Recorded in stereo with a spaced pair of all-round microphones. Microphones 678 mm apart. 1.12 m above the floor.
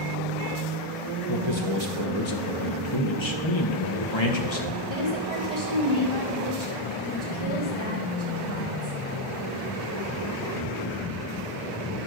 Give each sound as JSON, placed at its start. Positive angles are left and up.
{"t": 1.3, "sound": "a man speaking", "side_deg": 40, "distance_m": 1.7}
{"t": 4.9, "sound": "a woman speaking", "side_deg": 45, "distance_m": 4.5}